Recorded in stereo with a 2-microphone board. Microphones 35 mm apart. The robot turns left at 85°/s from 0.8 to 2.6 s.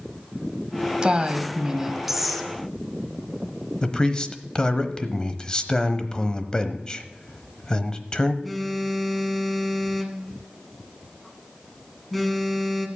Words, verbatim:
Five minutes. The priest directed me to stand upon the bench and turn...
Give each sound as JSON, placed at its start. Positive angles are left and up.
{"t": 1.0, "sound": "a woman speaking", "side_deg": -25, "distance_m": 1.3}
{"t": 3.8, "sound": "a man speaking", "side_deg": 25, "distance_m": 1.0}
{"t": 8.4, "sound": "a phone buzzing", "side_deg": 5, "distance_m": 1.2}